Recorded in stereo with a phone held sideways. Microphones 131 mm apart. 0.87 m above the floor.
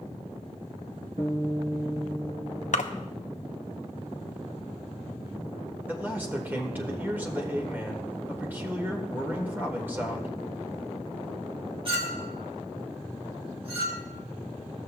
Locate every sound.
1.2 s a guitar: 50° right (ahead or behind), 2.5 m
2.7 s a splash: 70° left (ahead or behind), 0.7 m
5.9 s a man speaking: 15° right (ahead or behind), 1.4 m
11.8 s a clink: 45° right (ahead or behind), 1.7 m